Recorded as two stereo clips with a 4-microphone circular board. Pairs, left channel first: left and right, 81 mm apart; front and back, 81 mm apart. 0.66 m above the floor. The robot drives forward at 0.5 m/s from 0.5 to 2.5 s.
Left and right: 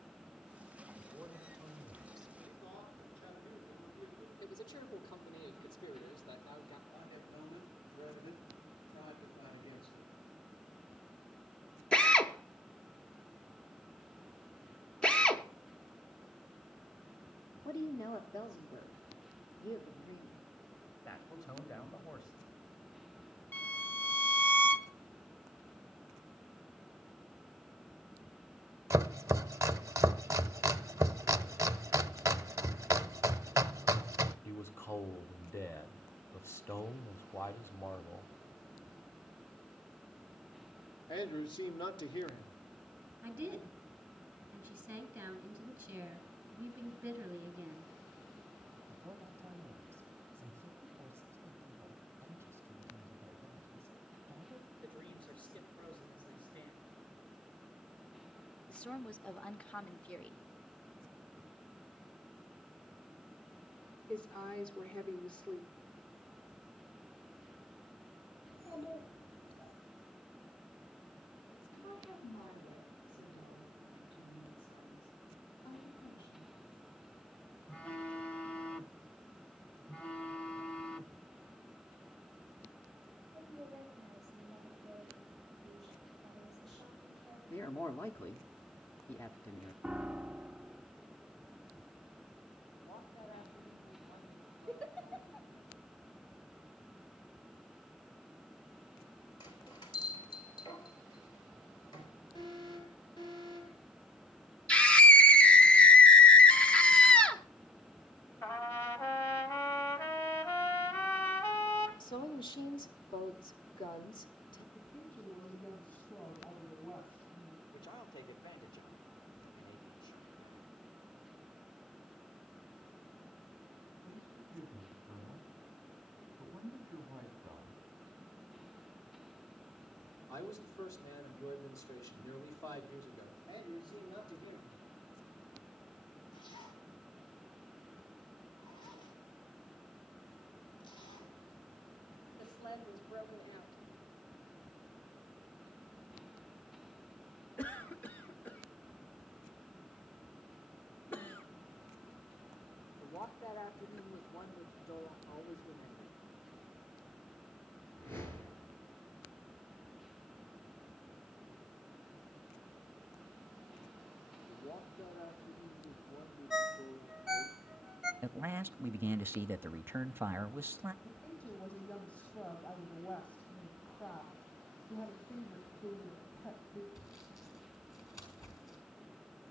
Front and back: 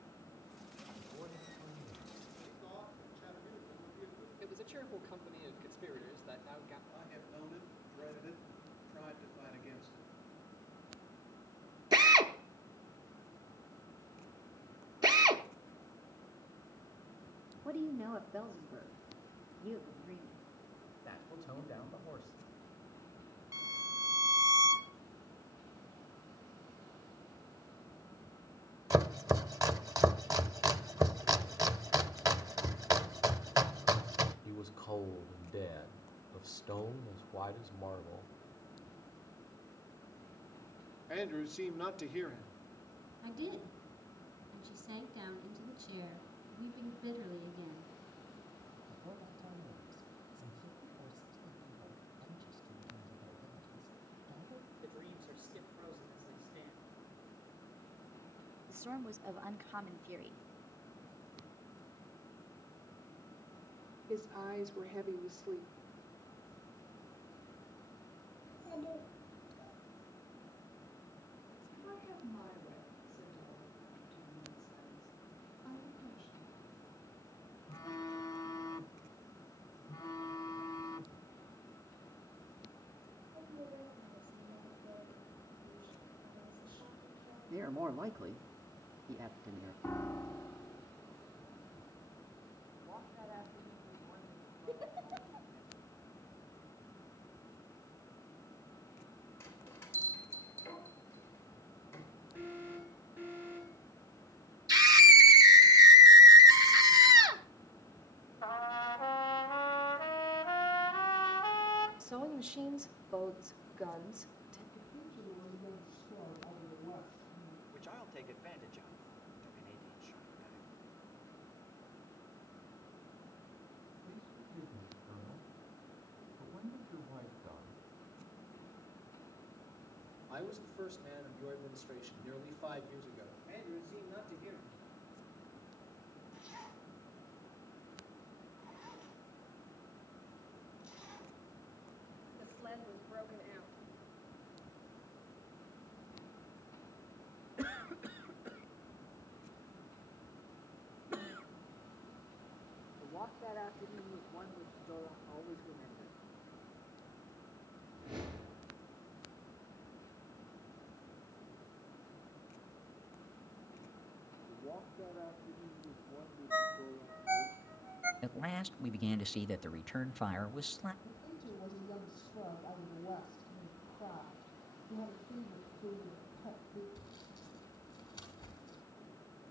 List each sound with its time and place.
1.0 s a man speaking: 175° right, 3 m
2.4 s a man speaking: 80° left, 8.5 m
4.4 s a man speaking: 105° left, 2.0 m
6.9 s a man speaking: 90° left, 9 m
11.9 s a drill: 165° left, 0.9 m
17.6 s a woman speaking: 120° left, 1.4 m
21.1 s a man speaking: 50° left, 4 m
23.5 s a violin: 145° left, 0.5 m
28.9 s chopping: 140° right, 0.5 m
34.5 s a man speaking: 35° left, 1.2 m
41.1 s a man speaking: 90° left, 1.5 m
43.2 s a woman speaking: 160° right, 3.5 m
48.9 s a man speaking: 150° right, 4 m
54.8 s a man speaking: 165° left, 9 m
58.7 s a woman speaking: 150° left, 0.7 m
64.1 s a woman speaking: 165° left, 1.6 m
68.5 s a child speaking: 80° left, 7.5 m
71.7 s a woman speaking: 80° left, 8.5 m
77.7 s a phone buzzing: 15° left, 0.8 m
83.3 s a woman speaking: 175° left, 3.5 m
87.5 s a man speaking: 145° left, 0.9 m
89.8 s a piano: 10° right, 1.0 m
92.7 s a man speaking: 125° left, 4.5 m
94.7 s a giggle: 160° left, 2.5 m
99.4 s a bell: 60° left, 3 m
102.3 s an alarm: 115° left, 5.5 m
104.7 s a scream: 160° left, 1.1 m
108.4 s a trumpet: 30° left, 1.7 m
112.0 s a woman speaking: 100° left, 1.4 m
114.7 s a woman speaking: 25° left, 5 m
117.7 s a man speaking: 90° left, 2.0 m
124.0 s a man speaking: 170° right, 2.5 m
130.3 s a man speaking: 135° left, 3 m
133.5 s a man speaking: 120° left, 9.5 m
136.3 s a zipper: 100° left, 5.5 m
142.4 s a woman speaking: 115° left, 3.5 m
147.6 s a cough: 140° left, 0.8 m
153.0 s a man speaking: 60° left, 1.3 m
157.9 s a whoosh: 155° left, 4 m
164.5 s a man speaking: 75° left, 1.0 m
166.5 s a ringtone: 160° right, 0.5 m
168.2 s a man speaking: 80° right, 0.5 m
171.0 s a woman speaking: 20° left, 4.5 m
176.9 s sawing: 40° left, 5 m